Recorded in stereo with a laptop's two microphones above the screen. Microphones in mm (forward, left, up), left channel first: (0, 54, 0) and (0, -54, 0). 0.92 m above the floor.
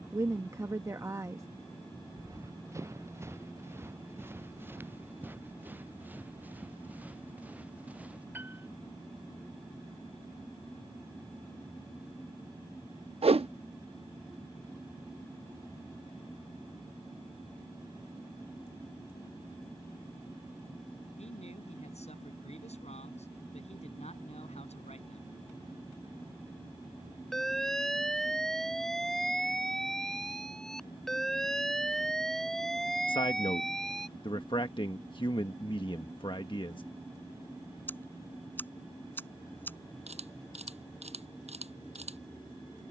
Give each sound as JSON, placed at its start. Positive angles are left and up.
{"t": 0.1, "sound": "a woman speaking", "side_deg": -30}
{"t": 2.2, "sound": "running footsteps", "side_deg": -30}
{"t": 8.3, "sound": "a piano", "side_deg": -20}
{"t": 13.2, "sound": "a whoosh", "side_deg": -65}
{"t": 21.2, "sound": "a man speaking", "side_deg": 85}
{"t": 27.3, "sound": "an alarm", "side_deg": 5}
{"t": 33.1, "sound": "a man speaking", "side_deg": 50}
{"t": 37.9, "sound": "ticking", "side_deg": 20}
{"t": 40.1, "sound": "a camera shutter", "side_deg": -80}